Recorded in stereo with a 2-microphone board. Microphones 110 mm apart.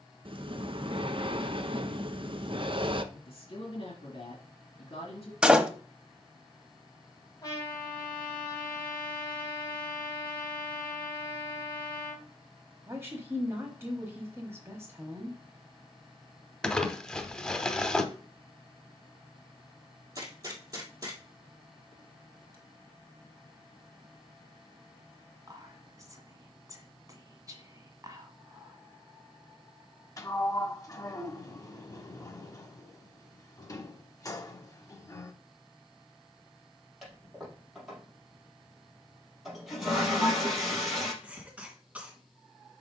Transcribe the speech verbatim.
With the skill of an acrobat, he got into position. Why should he not do what he thinks best, Helen? Are listening to D J Owl.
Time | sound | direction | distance
0.2 | breathing | 50° right (ahead or behind) | 0.5 m
3.1 | a woman speaking | 55° left (ahead or behind) | 2.5 m
5.4 | a door slam | 10° right (ahead or behind) | 0.6 m
7.4 | a trumpet | 35° left (ahead or behind) | 3.5 m
12.9 | a woman speaking | 25° right (ahead or behind) | 1.3 m
16.6 | crumpling | 5° left (ahead or behind) | 0.9 m
20.1 | a gunshot | 30° right (ahead or behind) | 1.9 m
25.5 | whispering | 35° right (ahead or behind) | 1.6 m
30.2 | a sliding door | 30° left (ahead or behind) | 0.9 m
37.0 | a toilet flushing | centre (ahead or behind) | 4.5 m
41.2 | a cough | 10° right (ahead or behind) | 1.9 m